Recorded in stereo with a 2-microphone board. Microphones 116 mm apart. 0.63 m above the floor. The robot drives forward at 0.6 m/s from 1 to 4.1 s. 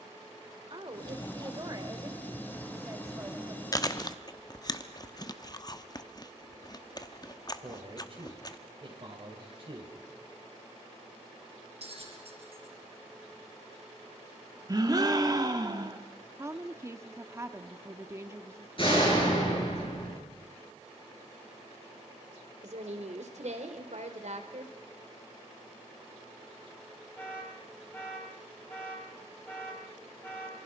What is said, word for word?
Oh, it's Theodore. I didn't know you guys started the movie. Or two. It follows two. How many cases have happened before the danger was Is there any news today? Inquired the doctor.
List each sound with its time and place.
0.7 s a woman speaking: 40° right (ahead or behind), 1.8 m; by 3.6 s 20° right (ahead or behind), 3 m
3.7 s chewing: 30° left (ahead or behind), 1.0 m; by 8.6 s 35° left (ahead or behind), 0.9 m
7.6 s a man speaking: 50° right (ahead or behind), 3 m
11.8 s a bell: 55° right (ahead or behind), 4.5 m
14.7 s a gasp: 30° right (ahead or behind), 1.6 m
16.4 s a woman speaking: 20° right (ahead or behind), 1.0 m
18.8 s a door slam: 45° left (ahead or behind), 8.5 m
22.6 s a woman speaking: 70° right (ahead or behind), 2.5 m
27.2 s an alarm: 15° left (ahead or behind), 5.5 m